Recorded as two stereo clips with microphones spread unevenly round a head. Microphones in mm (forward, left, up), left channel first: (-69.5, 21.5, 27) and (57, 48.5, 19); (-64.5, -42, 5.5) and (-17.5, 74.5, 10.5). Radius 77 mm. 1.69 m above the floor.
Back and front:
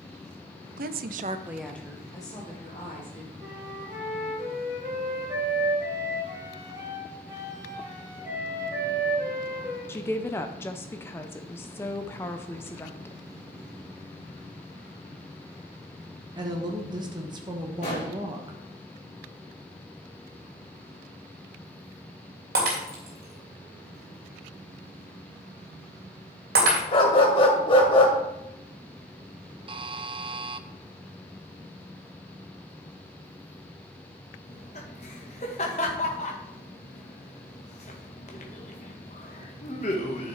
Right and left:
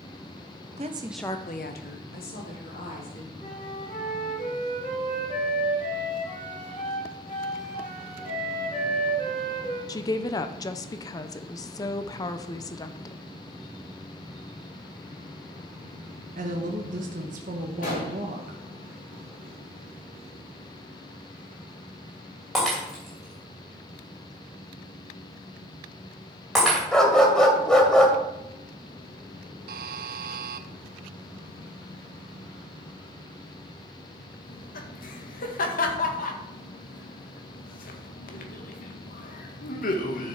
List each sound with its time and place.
0.8 s a woman speaking: 15° left, 0.8 m; by 3.3 s 110° right, 2.5 m
3.4 s a flute: 55° right, 4 m
9.9 s a woman speaking: 130° right, 0.5 m
16.4 s a woman speaking: 70° left, 1.3 m
17.8 s an explosion: 120° right, 4 m
22.6 s breaking glass: 20° right, 3 m
26.9 s a dog barking: 160° left, 2 m
29.7 s a buzzer: 65° left, 0.6 m
34.5 s laughter: 120° right, 1.8 m